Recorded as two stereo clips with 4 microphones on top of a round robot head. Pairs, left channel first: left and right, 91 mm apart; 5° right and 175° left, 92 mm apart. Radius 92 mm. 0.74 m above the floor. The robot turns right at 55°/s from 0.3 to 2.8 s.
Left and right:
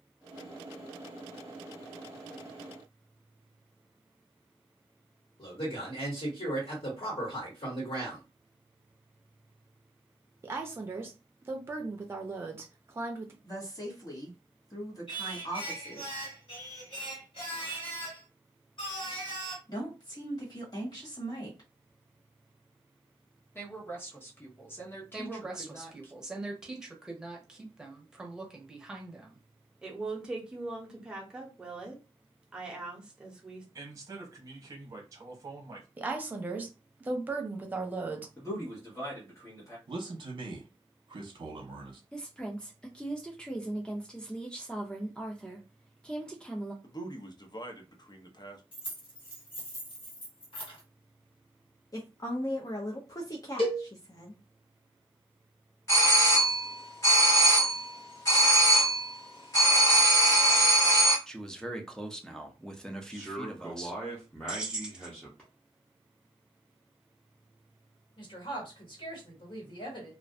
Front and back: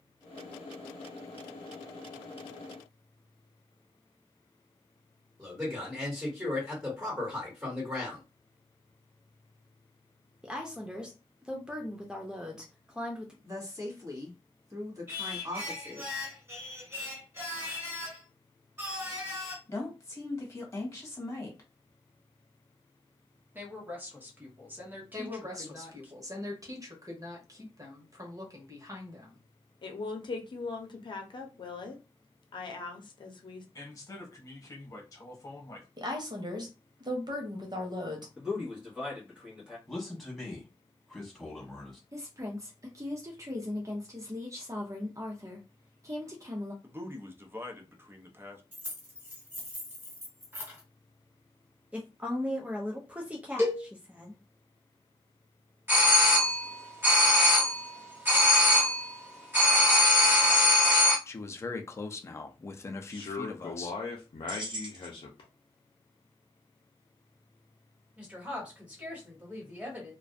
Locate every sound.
5.4 s a man speaking: 105° left, 1.5 m
10.4 s a woman speaking: 110° right, 0.6 m
13.4 s a woman speaking: 130° left, 1.5 m
15.1 s singing: 110° left, 1.7 m
19.7 s a woman speaking: 50° left, 1.6 m
23.6 s a woman speaking: 125° left, 1.1 m
25.1 s a woman speaking: 170° right, 1.0 m
29.8 s a woman speaking: 10° right, 0.7 m
33.8 s a man speaking: 45° right, 1.0 m
36.0 s a woman speaking: 160° right, 0.8 m
38.4 s a man speaking: 105° left, 1.2 m
39.9 s a man speaking: 85° right, 0.8 m
42.1 s a woman speaking: 165° left, 0.6 m
46.8 s a man speaking: 115° left, 0.7 m
48.7 s keys jangling: 110° left, 1.7 m
51.9 s a woman speaking: 110° left, 0.6 m
53.6 s a cowbell: 115° left, 1.5 m
55.9 s a doorbell: 120° left, 1.8 m
61.3 s a man speaking: 10° left, 0.5 m
63.1 s a man speaking: 10° left, 0.6 m
64.5 s keys jangling: 170° right, 0.7 m
68.2 s a woman speaking: 100° left, 1.6 m